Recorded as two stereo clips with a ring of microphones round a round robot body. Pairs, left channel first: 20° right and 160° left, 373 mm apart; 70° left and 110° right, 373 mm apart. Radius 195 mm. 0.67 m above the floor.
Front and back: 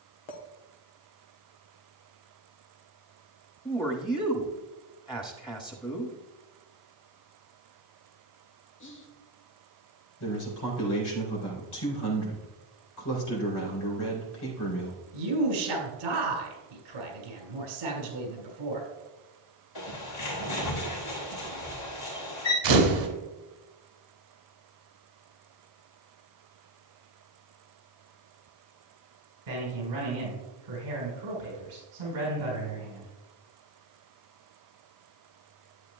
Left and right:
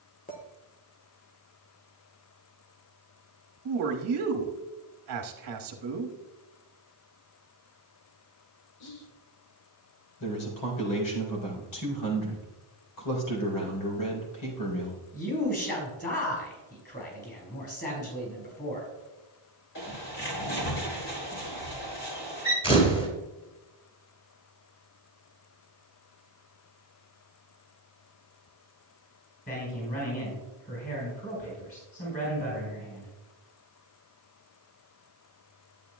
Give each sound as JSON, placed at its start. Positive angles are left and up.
{"t": 0.3, "sound": "a clink", "azimuth_deg": -5, "distance_m": 1.2}
{"t": 3.6, "sound": "a man speaking", "azimuth_deg": -100, "distance_m": 1.3}
{"t": 8.8, "sound": "whispering", "azimuth_deg": 40, "distance_m": 1.8}
{"t": 10.2, "sound": "a man speaking", "azimuth_deg": 25, "distance_m": 4.0}
{"t": 15.1, "sound": "a man speaking", "azimuth_deg": 135, "distance_m": 5.0}
{"t": 19.8, "sound": "a bird", "azimuth_deg": 10, "distance_m": 3.5}
{"t": 22.6, "sound": "a camera shutter", "azimuth_deg": 145, "distance_m": 2.5}
{"t": 29.5, "sound": "a man speaking", "azimuth_deg": 135, "distance_m": 4.5}